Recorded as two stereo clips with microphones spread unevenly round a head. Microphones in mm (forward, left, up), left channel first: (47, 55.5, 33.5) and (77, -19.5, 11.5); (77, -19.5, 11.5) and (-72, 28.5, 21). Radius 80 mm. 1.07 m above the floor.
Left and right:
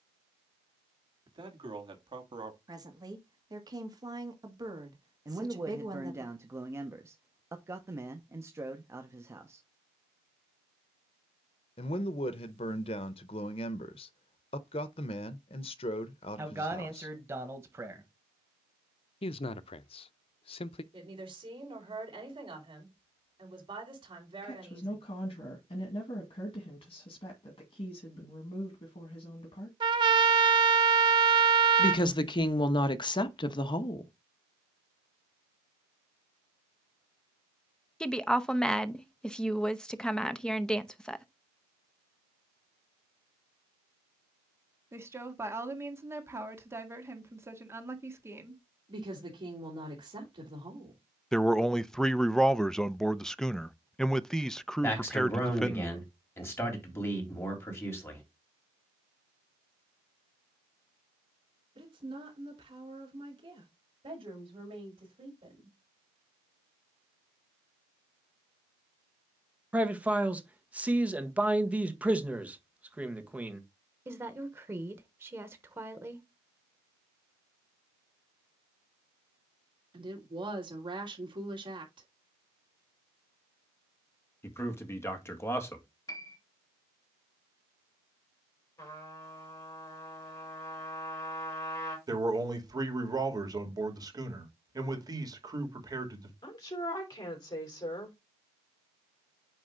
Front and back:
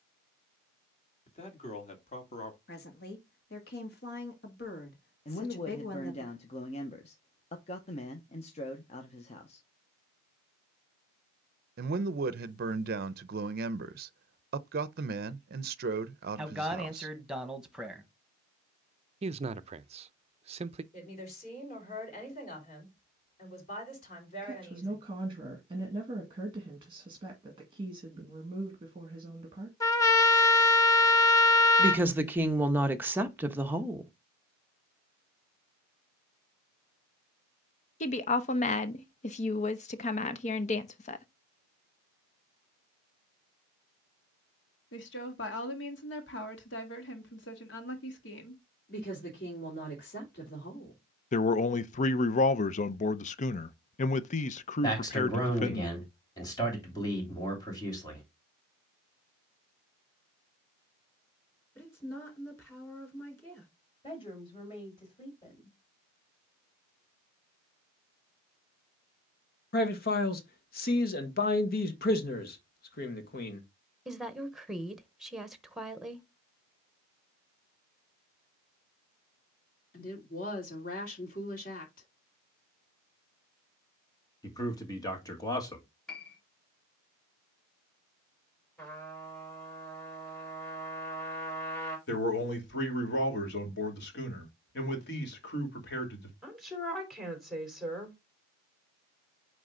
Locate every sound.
1.3 s a man speaking: 65° right, 2.5 m
2.7 s a woman speaking: 35° right, 2 m
5.2 s a man speaking: 45° right, 0.9 m
11.8 s a man speaking: 135° left, 0.6 m
16.4 s a man speaking: 110° right, 1.3 m
19.2 s a man speaking: 110° left, 0.6 m
20.9 s a woman speaking: 65° right, 5 m
24.4 s a woman speaking: 100° left, 1.9 m
29.8 s a trumpet: 85° right, 0.8 m
31.8 s a woman speaking: 85° left, 0.9 m
38.0 s a woman speaking: 30° left, 0.9 m
44.9 s a woman speaking: 10° right, 1.9 m
48.9 s a woman speaking: 55° right, 3 m
51.3 s a man speaking: 20° left, 0.6 m
54.8 s a man speaking: 50° left, 3.5 m
61.8 s a woman speaking: 95° right, 4 m
64.0 s a woman speaking: 75° right, 4.5 m
69.7 s a man speaking: 5° right, 1.6 m
74.0 s a woman speaking: 105° right, 1.0 m
79.9 s a woman speaking: 55° right, 3 m
84.4 s a man speaking: 50° left, 2.0 m
86.1 s a piano: 65° left, 1.4 m
88.8 s a trumpet: 65° left, 4.5 m
92.1 s a man speaking: 35° right, 2.5 m
96.4 s a woman speaking: 75° left, 3 m